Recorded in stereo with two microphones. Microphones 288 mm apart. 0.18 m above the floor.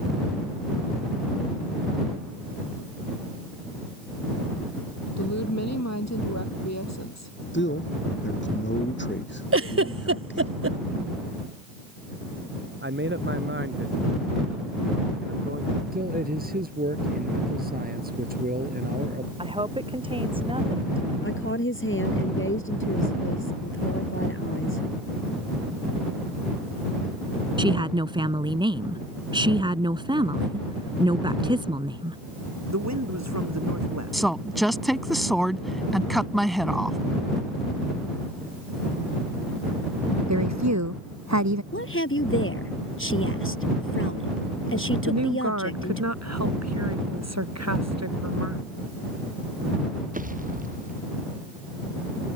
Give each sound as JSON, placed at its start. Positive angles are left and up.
{"t": 5.2, "sound": "a woman speaking", "side_deg": 75}
{"t": 7.5, "sound": "a man speaking", "side_deg": 45}
{"t": 9.5, "sound": "a giggle", "side_deg": -55}
{"t": 12.8, "sound": "a man speaking", "side_deg": -45}
{"t": 15.9, "sound": "a man speaking", "side_deg": -35}
{"t": 19.4, "sound": "a woman speaking", "side_deg": -20}
{"t": 21.2, "sound": "a woman speaking", "side_deg": 45}
{"t": 27.6, "sound": "a woman speaking", "side_deg": -15}
{"t": 32.7, "sound": "a man speaking", "side_deg": -80}
{"t": 34.1, "sound": "a woman speaking", "side_deg": 0}
{"t": 40.3, "sound": "a woman speaking", "side_deg": -80}
{"t": 41.7, "sound": "a woman speaking", "side_deg": 50}
{"t": 45.0, "sound": "a woman speaking", "side_deg": -70}
{"t": 50.1, "sound": "a pop", "side_deg": -30}